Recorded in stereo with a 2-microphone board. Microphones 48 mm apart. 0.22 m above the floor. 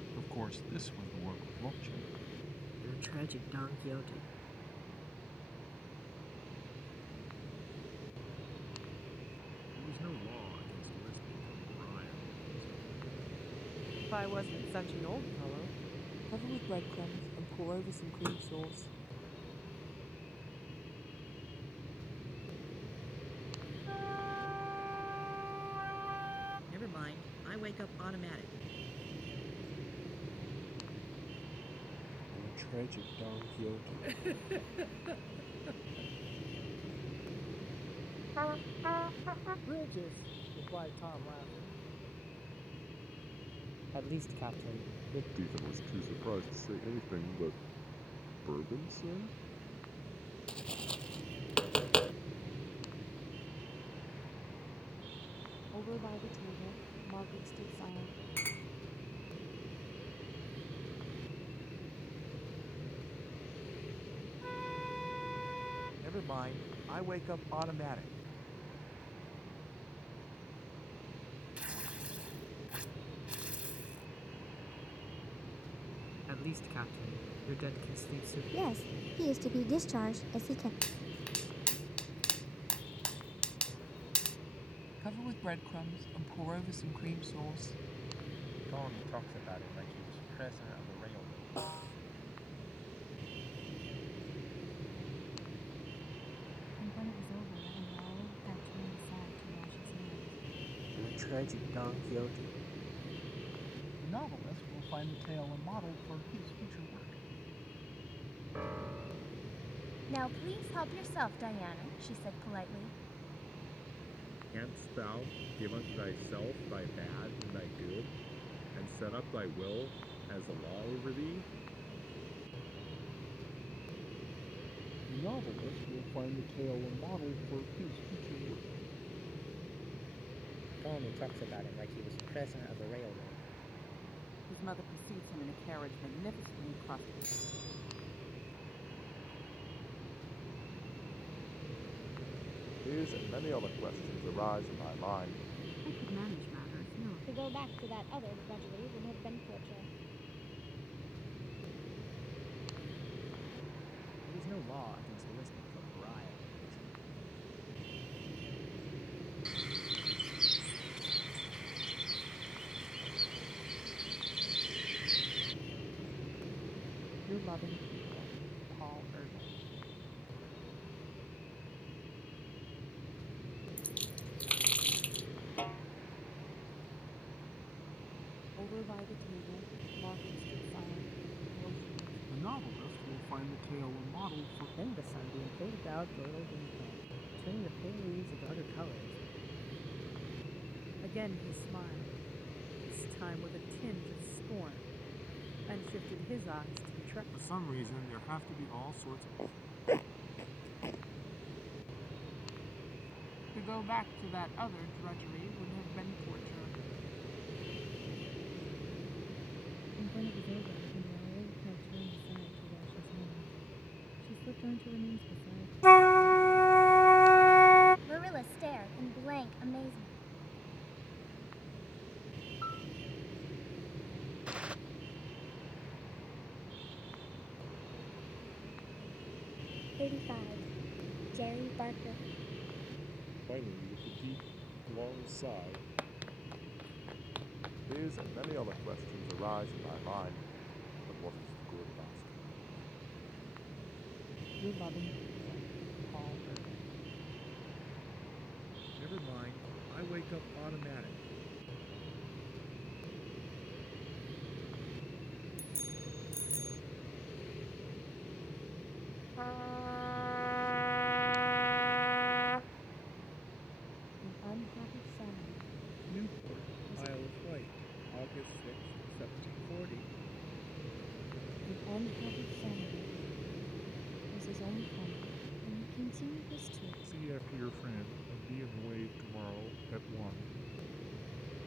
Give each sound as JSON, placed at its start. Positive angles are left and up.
{"t": 0.1, "sound": "a man speaking", "side_deg": 20}
{"t": 2.8, "sound": "a man speaking", "side_deg": -40}
{"t": 9.8, "sound": "a man speaking", "side_deg": -35}
{"t": 14.1, "sound": "a woman speaking", "side_deg": 0}
{"t": 16.3, "sound": "a woman speaking", "side_deg": 60}
{"t": 18.2, "sound": "a microwave", "side_deg": -50}
{"t": 23.9, "sound": "a flute", "side_deg": -40}
{"t": 26.7, "sound": "a man speaking", "side_deg": 10}
{"t": 32.3, "sound": "a man speaking", "side_deg": -65}
{"t": 34.0, "sound": "a giggle", "side_deg": -35}
{"t": 38.4, "sound": "a trumpet", "side_deg": -70}
{"t": 39.7, "sound": "a man speaking", "side_deg": 40}
{"t": 43.9, "sound": "a man speaking", "side_deg": -65}
{"t": 45.4, "sound": "a man speaking", "side_deg": -55}
{"t": 50.5, "sound": "tapping", "side_deg": 20}
{"t": 55.7, "sound": "a woman speaking", "side_deg": 85}
{"t": 58.4, "sound": "a clink", "side_deg": 50}
{"t": 64.4, "sound": "a flute", "side_deg": 0}
{"t": 66.0, "sound": "a man speaking", "side_deg": -55}
{"t": 71.6, "sound": "tearing paper", "side_deg": -25}
{"t": 76.3, "sound": "a man speaking", "side_deg": -60}
{"t": 78.5, "sound": "a woman speaking", "side_deg": -5}
{"t": 80.8, "sound": "a pop", "side_deg": 25}
{"t": 85.0, "sound": "a woman speaking", "side_deg": 20}
{"t": 88.7, "sound": "a man speaking", "side_deg": -25}
{"t": 91.6, "sound": "a snare drum", "side_deg": 65}
{"t": 96.8, "sound": "a woman speaking", "side_deg": 40}
{"t": 101.0, "sound": "a man speaking", "side_deg": -80}
{"t": 104.0, "sound": "a man speaking", "side_deg": 20}
{"t": 108.5, "sound": "a piano", "side_deg": -35}
{"t": 110.1, "sound": "a woman speaking", "side_deg": 15}
{"t": 114.5, "sound": "a man speaking", "side_deg": -45}
{"t": 125.1, "sound": "a man speaking", "side_deg": 20}
{"t": 130.8, "sound": "a man speaking", "side_deg": 5}
{"t": 134.5, "sound": "a woman speaking", "side_deg": 35}
{"t": 137.2, "sound": "a bell", "side_deg": 25}
{"t": 142.8, "sound": "a man speaking", "side_deg": 50}
{"t": 145.8, "sound": "a woman speaking", "side_deg": -40}
{"t": 147.3, "sound": "a woman speaking", "side_deg": -25}
{"t": 154.3, "sound": "a man speaking", "side_deg": -5}
{"t": 159.4, "sound": "a bird", "side_deg": -15}
{"t": 167.3, "sound": "a woman speaking", "side_deg": -70}
{"t": 173.8, "sound": "a splash", "side_deg": 25}
{"t": 175.6, "sound": "a snare drum", "side_deg": 40}
{"t": 178.6, "sound": "a woman speaking", "side_deg": 40}
{"t": 182.3, "sound": "a man speaking", "side_deg": -40}
{"t": 184.8, "sound": "a man speaking", "side_deg": -10}
{"t": 191.0, "sound": "a woman speaking", "side_deg": -40}
{"t": 197.3, "sound": "a man speaking", "side_deg": 45}
{"t": 199.4, "sound": "a zipper", "side_deg": 65}
{"t": 203.6, "sound": "a woman speaking", "side_deg": 40}
{"t": 210.0, "sound": "a woman speaking", "side_deg": 35}
{"t": 215.8, "sound": "a flute", "side_deg": 55}
{"t": 218.1, "sound": "a woman speaking", "side_deg": -10}
{"t": 222.6, "sound": "a piano", "side_deg": 80}
{"t": 224.5, "sound": "a gunshot", "side_deg": -25}
{"t": 230.0, "sound": "a woman speaking", "side_deg": -70}
{"t": 233.5, "sound": "a man speaking", "side_deg": -75}
{"t": 235.7, "sound": "footsteps", "side_deg": -35}
{"t": 237.9, "sound": "a man speaking", "side_deg": -80}
{"t": 244.6, "sound": "a woman speaking", "side_deg": 5}
{"t": 249.0, "sound": "a man speaking", "side_deg": -55}
{"t": 255.6, "sound": "a bicycle bell", "side_deg": -65}
{"t": 259.4, "sound": "a trumpet", "side_deg": 55}
{"t": 264.2, "sound": "a woman speaking", "side_deg": 60}
{"t": 266.1, "sound": "a woman speaking", "side_deg": 40}
{"t": 271.6, "sound": "a woman speaking", "side_deg": 15}
{"t": 277.0, "sound": "a man speaking", "side_deg": -15}